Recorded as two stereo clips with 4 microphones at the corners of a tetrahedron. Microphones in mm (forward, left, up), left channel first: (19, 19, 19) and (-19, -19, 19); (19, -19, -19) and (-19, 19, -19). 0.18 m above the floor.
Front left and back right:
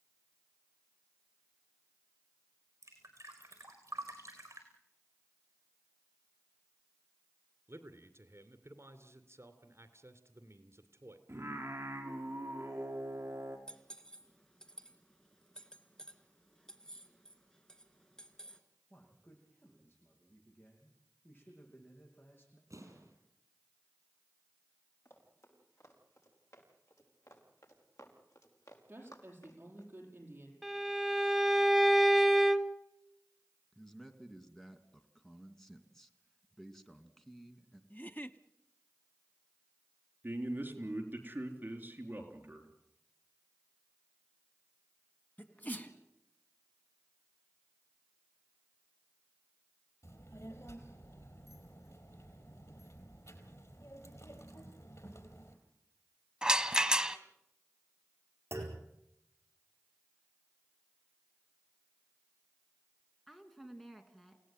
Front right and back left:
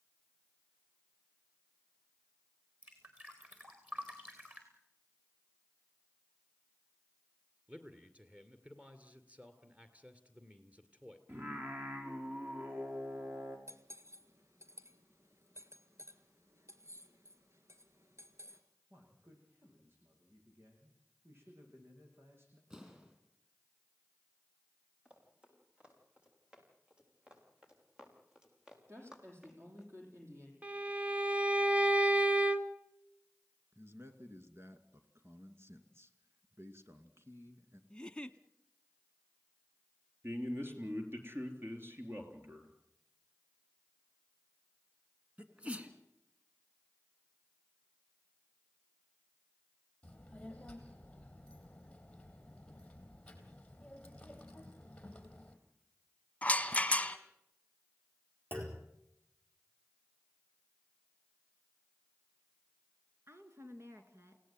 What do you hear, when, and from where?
2.8 s dripping: 165° right, 5 m
7.7 s a man speaking: 160° right, 2.5 m
11.3 s singing: straight behind, 5 m
13.7 s cutlery clinking: 120° left, 2.0 m
18.9 s a man speaking: 95° left, 8.5 m
22.7 s an explosion: 150° right, 4.5 m
25.1 s running footsteps: 70° left, 9.5 m; by 29.9 s 55° left, 4.5 m
28.9 s a woman speaking: 175° left, 7 m
30.6 s a violin: 140° left, 1.0 m
33.7 s a man speaking: 125° left, 2 m
37.9 s a giggle: 15° left, 0.8 m
40.2 s a man speaking: 175° left, 3.5 m
45.4 s a sneeze: 85° left, 2 m
50.0 s a child speaking: 30° left, 4 m
56.4 s a rattle: 75° right, 1.4 m
58.5 s a clunk: 175° right, 4.5 m
63.3 s a woman speaking: 130° left, 2.5 m